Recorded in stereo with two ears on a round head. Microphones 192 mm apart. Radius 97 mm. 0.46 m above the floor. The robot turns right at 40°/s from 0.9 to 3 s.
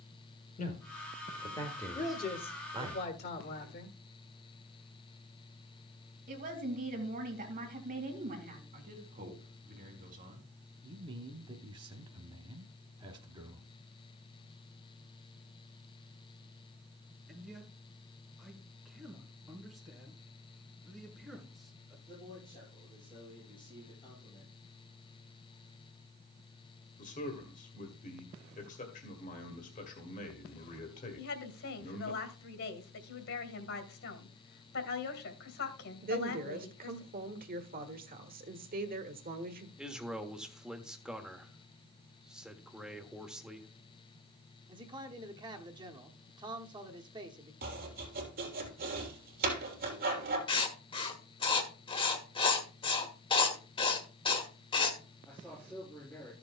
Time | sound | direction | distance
0.6 | a man speaking | 35° left (ahead or behind) | 1.4 m
1.9 | a man speaking | 50° left | 1.3 m
6.3 | a woman speaking | 40° right (ahead or behind) | 3.5 m
8.7 | a man speaking | 40° right (ahead or behind) | 3 m
10.8 | a man speaking | 25° right (ahead or behind) | 0.9 m
17.3 | a man speaking | centre (ahead or behind) | 5 m
22.1 | a man speaking | 20° left (ahead or behind) | 9 m
27.0 | a man speaking | 35° left (ahead or behind) | 1.6 m
31.2 | a woman speaking | 65° left (ahead or behind) | 2.5 m
36.0 | a woman speaking | 45° right (ahead or behind) | 1.4 m
39.8 | a man speaking | 5° right (ahead or behind) | 1.3 m
44.7 | a man speaking | 20° right (ahead or behind) | 1.2 m
47.6 | chopping | 45° right (ahead or behind) | 3 m
50.5 | writing | 25° left (ahead or behind) | 1.3 m
55.2 | a man speaking | 10° left (ahead or behind) | 8 m